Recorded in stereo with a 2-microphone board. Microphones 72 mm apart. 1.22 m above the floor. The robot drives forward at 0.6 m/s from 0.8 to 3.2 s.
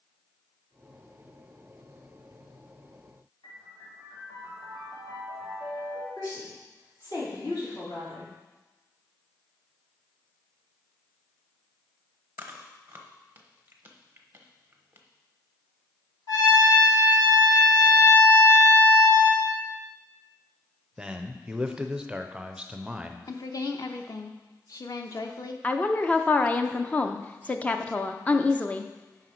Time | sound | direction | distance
3.4 | a piano | 70° left (ahead or behind) | 3 m
6.2 | a woman speaking | 80° left | 3.5 m
12.4 | chewing | 30° right (ahead or behind) | 0.9 m
16.3 | a trumpet | 75° left (ahead or behind) | 2.5 m
21.0 | a man speaking | 15° right (ahead or behind) | 0.5 m
23.3 | a woman speaking | 55° left (ahead or behind) | 0.8 m
25.6 | a woman speaking | 20° left (ahead or behind) | 0.6 m